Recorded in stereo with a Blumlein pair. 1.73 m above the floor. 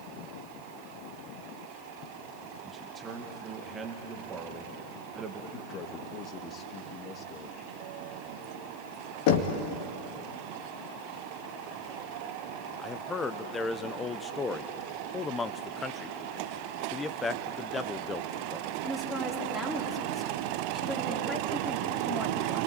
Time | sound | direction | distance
2.6 | a man speaking | 15° right | 2.5 m
5.5 | a man speaking | 30° left | 2.5 m
9.3 | knocking | 45° left | 2 m
12.8 | a man speaking | 15° left | 1.0 m
18.8 | a woman speaking | 10° left | 4.5 m